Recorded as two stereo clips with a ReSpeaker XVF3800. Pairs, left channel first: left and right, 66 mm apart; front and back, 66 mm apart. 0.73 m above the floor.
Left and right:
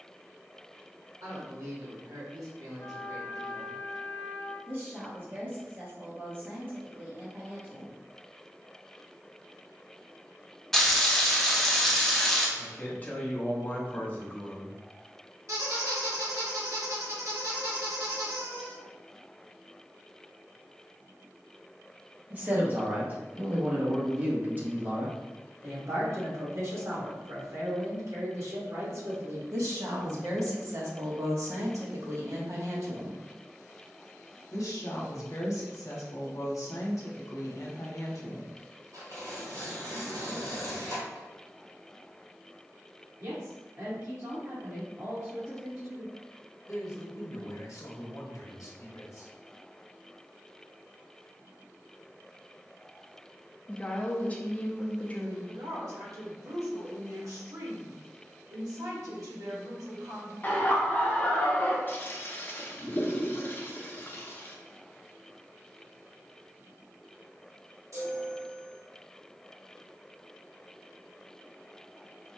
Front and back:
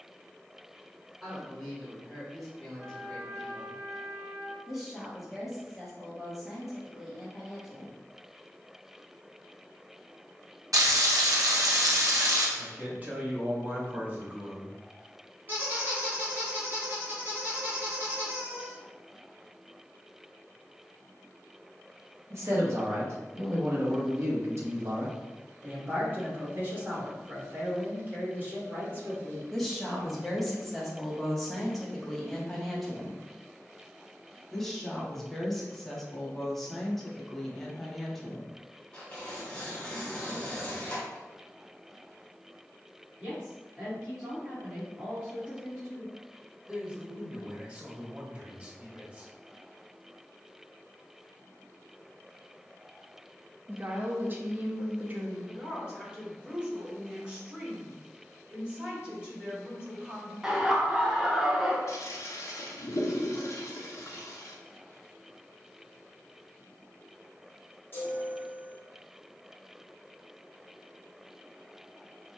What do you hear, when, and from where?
1.2 s a man speaking: 95° right, 1.9 m; by 3.8 s 60° right, 1.0 m
2.8 s a trumpet: 120° left, 0.9 m
4.7 s a woman speaking: 100° right, 1.1 m
10.7 s frying: 175° left, 0.7 m
12.6 s a man speaking: 140° left, 1.0 m
15.5 s a squeak: 120° right, 1.9 m
22.3 s a man speaking: 145° right, 1.2 m
25.6 s a man speaking: 125° right, 1.7 m
29.5 s a woman speaking: 85° right, 1.1 m
34.5 s a woman speaking: 85° left, 1.0 m
38.9 s tearing paper: 75° right, 1.5 m
43.2 s a woman speaking: 110° right, 1.9 m
46.7 s a man speaking: 115° left, 1.1 m
53.7 s a woman speaking: 145° left, 0.6 m
55.5 s a woman speaking: 110° right, 1.8 m
60.4 s laughter: 105° left, 1.0 m
61.9 s a toilet flushing: 35° left, 0.6 m
67.9 s a chime: 55° right, 1.1 m